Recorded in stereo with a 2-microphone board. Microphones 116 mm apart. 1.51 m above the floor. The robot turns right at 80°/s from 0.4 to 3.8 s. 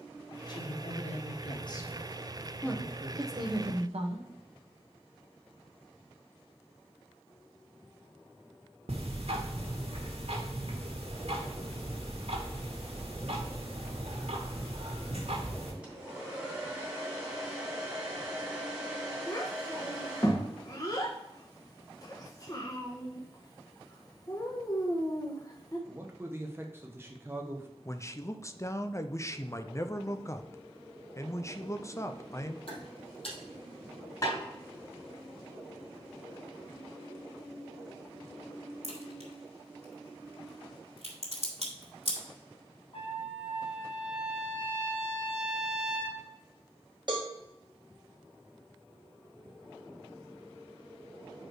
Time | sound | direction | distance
0.5 | a woman speaking | 40° left | 1.3 m
2.6 | a woman speaking | 160° left | 1.1 m
8.9 | ticking | 70° right (ahead or behind) | 1.8 m
15.8 | a hair dryer | 10° right (ahead or behind) | 2.5 m
19.3 | a child speaking | 30° left (ahead or behind) | 1.0 m
25.9 | a man speaking | 20° right (ahead or behind) | 1.2 m
27.9 | a man speaking | 30° left (ahead or behind) | 0.5 m
32.7 | footsteps | 50° left (ahead or behind) | 2.5 m
34.2 | a snare drum | 30° left (ahead or behind) | 3 m
38.8 | a crack | 70° right (ahead or behind) | 2 m
42.9 | a trumpet | 60° left (ahead or behind) | 2.5 m
47.1 | a cowbell | 45° right (ahead or behind) | 1.4 m